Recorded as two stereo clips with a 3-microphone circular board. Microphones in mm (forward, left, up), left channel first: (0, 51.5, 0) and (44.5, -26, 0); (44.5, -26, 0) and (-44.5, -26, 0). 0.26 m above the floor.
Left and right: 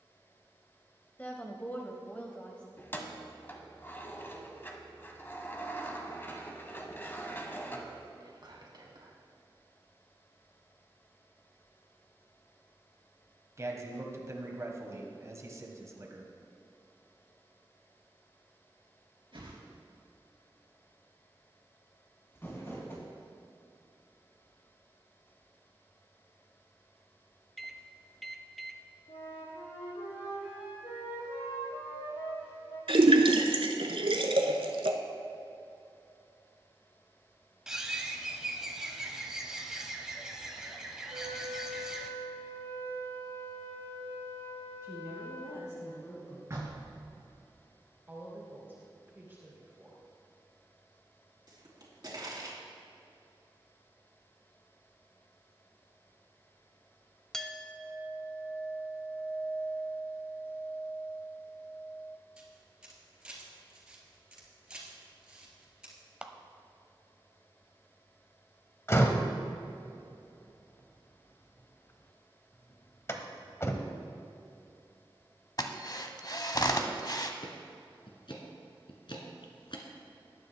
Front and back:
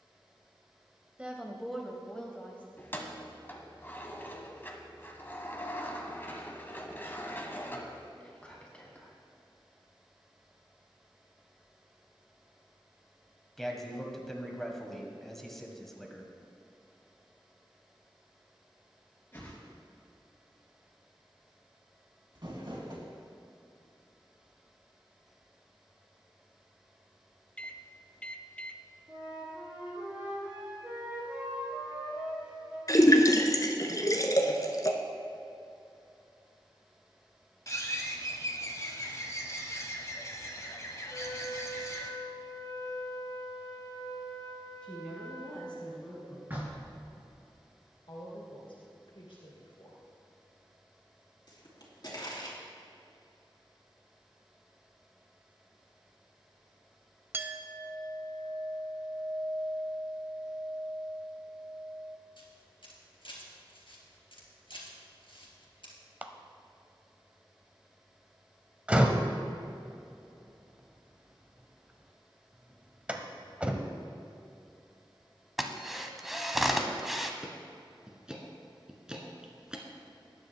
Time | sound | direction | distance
1.2 | a woman speaking | 135° left | 1.0 m
2.8 | keys jangling | 60° left | 1.1 m
8.2 | whispering | 75° right | 1.9 m
13.6 | a man speaking | 85° right | 1.6 m
19.3 | a whoosh | 70° right | 3.5 m
22.4 | crumpling | 175° left | 2.5 m
27.6 | a microwave | 35° left | 0.7 m
29.1 | a flute | 110° left | 3.5 m
32.9 | a splash | 50° right | 1.0 m
37.7 | a bird | 20° left | 1.2 m
41.1 | a flute | 50° right | 3.5 m
44.8 | a woman speaking | 75° left | 2 m
46.5 | knocking | 115° right | 3.5 m
48.1 | a woman speaking | 5° left | 3 m
51.5 | a pop | 30° right | 3 m
57.3 | a clink | 160° right | 0.6 m
62.4 | a camera shutter | 20° left | 3 m
66.2 | a clap | 125° right | 0.8 m
68.9 | a door slam | 120° left | 1.0 m
75.6 | a drill | 90° left | 0.9 m
77.4 | ticking | 100° left | 1.5 m